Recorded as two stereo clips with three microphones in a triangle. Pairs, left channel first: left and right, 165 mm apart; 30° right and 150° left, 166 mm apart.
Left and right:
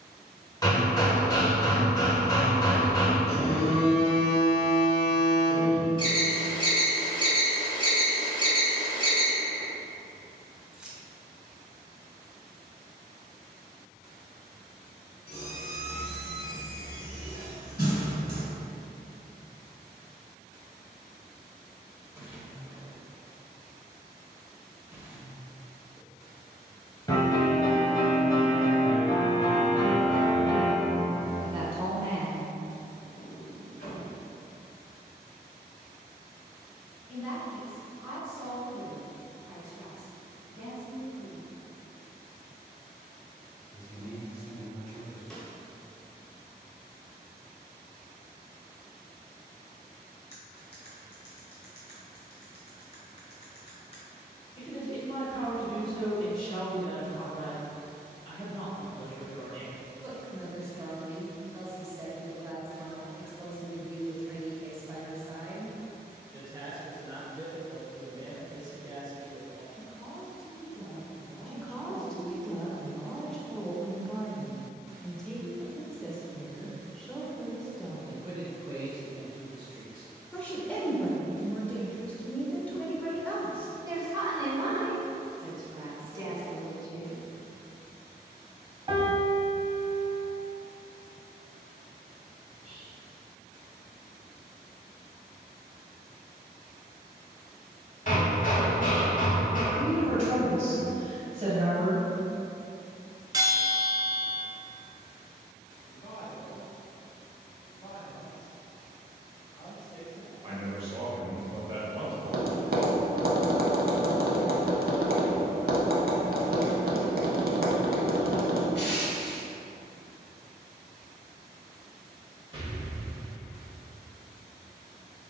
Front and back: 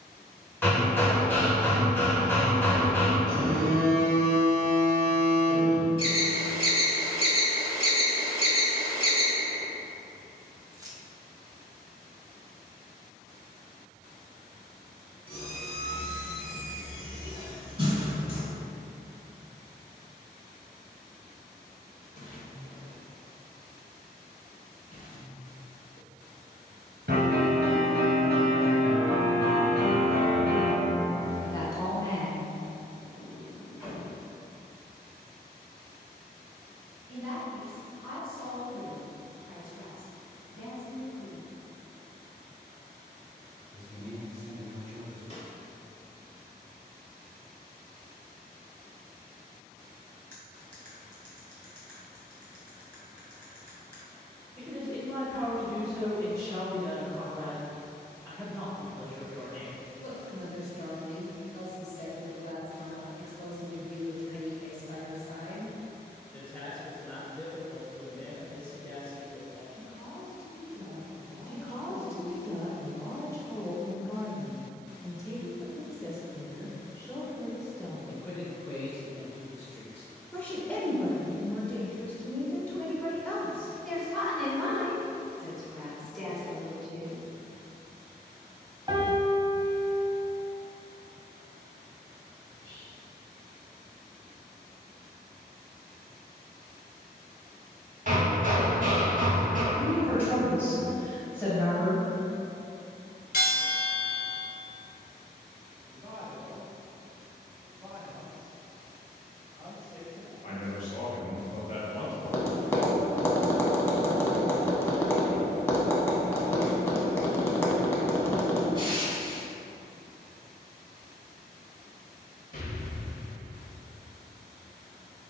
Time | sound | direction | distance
0.6 | hammering | 40° left | 0.7 m
3.3 | a phone buzzing | 135° left | 1.1 m
6.0 | an alarm | 130° left | 1.3 m
10.7 | keys jangling | 170° right | 0.6 m
15.3 | a squeak | 95° left | 1.8 m
22.1 | a splash | 15° right | 0.9 m
27.1 | a piano | 155° left | 1.1 m
31.4 | a woman speaking | 80° right | 0.9 m
33.0 | a sliding door | 75° left | 1.9 m
37.1 | a woman speaking | 15° right | 1.7 m
43.7 | a man speaking | 90° right | 1.6 m
45.3 | a snare drum | 5° left | 1.2 m
50.3 | cutlery clinking | 45° left | 1.4 m
54.6 | a woman speaking | 85° left | 1.7 m
60.0 | a woman speaking | 20° right | 1.1 m
66.3 | a man speaking | 100° right | 0.9 m
69.7 | a woman speaking | 75° left | 1.0 m
71.5 | a woman speaking | 10° left | 0.8 m
78.0 | a man speaking | 85° right | 0.8 m
80.3 | a woman speaking | 25° left | 0.8 m
83.8 | a woman speaking | 120° right | 1.2 m
88.9 | a piano | 145° right | 0.7 m
92.5 | whispering | 55° right | 1.5 m
98.1 | hammering | 120° left | 0.8 m
99.7 | a woman speaking | 105° right | 1.9 m
103.3 | a bell | 20° right | 0.8 m
105.9 | a man speaking | 90° left | 1.6 m
110.4 | a man speaking | 45° right | 1.1 m
112.2 | tapping | 105° right | 0.6 m
118.8 | crushing | 90° left | 0.7 m
122.5 | an explosion | 35° right | 0.9 m